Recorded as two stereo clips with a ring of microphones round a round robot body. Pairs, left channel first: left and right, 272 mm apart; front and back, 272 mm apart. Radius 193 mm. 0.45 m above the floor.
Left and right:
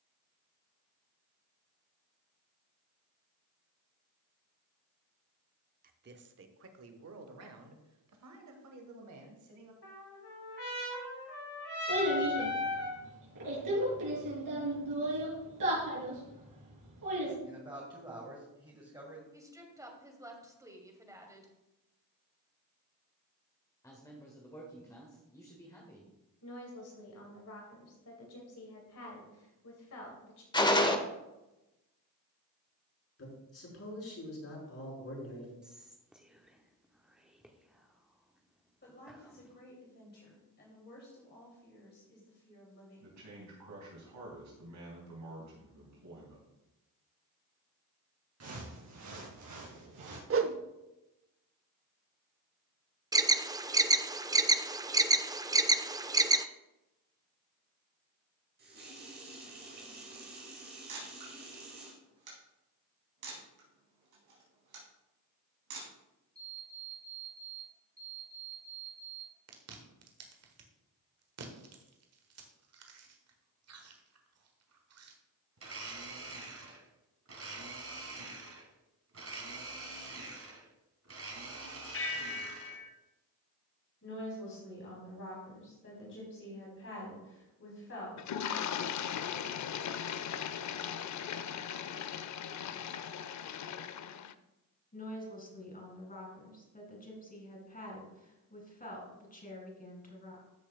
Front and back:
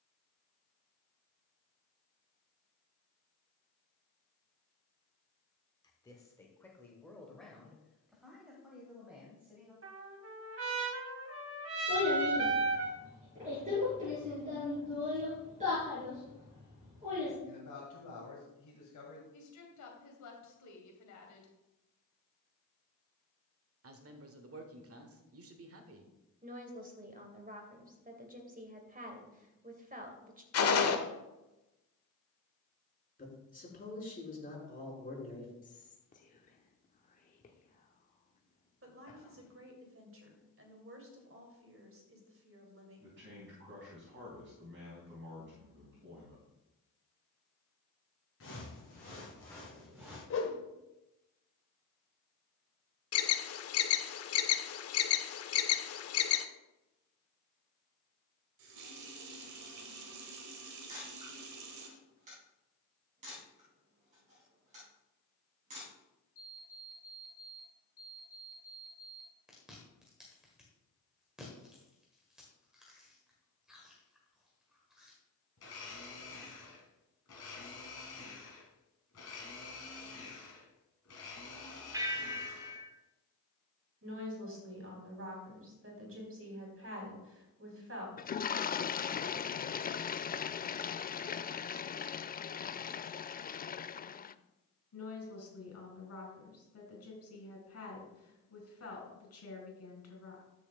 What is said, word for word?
This they quickly whirled around to find a funny little man sitting on. Hola niños, estamos presentando los pájaros. Hola. In about two hours, he discovered He stripped up his left sleeve and added, As members of the working class, you should be happy. Noiselessly on the rockers that the gypsy had padded with felt. The But suppose she was not all ordinary. Student radio. But life is a great adventure, and the worst of all fears is the fear of living. The change crushes hardest the man at the margin of employment. Noiselessly on the rockers that the gypsy had padded with felt. Noiselessly on the rockers that the gypsy had padded with felt, the chair began to rock.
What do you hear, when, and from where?
5.8 s a man speaking: 65° right, 0.9 m; by 9.7 s 95° right, 2.5 m
9.8 s a trumpet: 145° left, 2.0 m
11.9 s a child speaking: 105° right, 4.5 m
17.4 s a man speaking: 15° right, 2 m
19.3 s a woman speaking: 10° right, 2.5 m
23.8 s a man speaking: 170° left, 1.4 m
26.4 s a woman speaking: 125° left, 2.5 m
30.5 s a gunshot: 15° left, 1.3 m
33.2 s a man speaking: 60° left, 5.5 m
35.6 s whispering: 5° right, 1.0 m
38.8 s a woman speaking: 150° left, 2.5 m
43.0 s a man speaking: 120° right, 4 m
48.4 s footsteps: 60° right, 4 m; by 50.2 s 95° right, 4 m
50.3 s a whoosh: 50° right, 0.8 m
53.1 s an alarm: 15° right, 0.6 m
58.6 s a running tap: 155° right, 1.1 m
60.9 s a camera shutter: 110° right, 3.5 m
66.3 s an alarm clock: 30° right, 2.5 m
69.5 s chewing: 90° right, 1.4 m
75.6 s a blender: 55° right, 2 m
81.9 s a bell: 105° left, 1.1 m
84.0 s a woman speaking: 145° left, 3.5 m
88.2 s a toilet flushing: 65° left, 0.6 m
94.9 s a woman speaking: 30° left, 4 m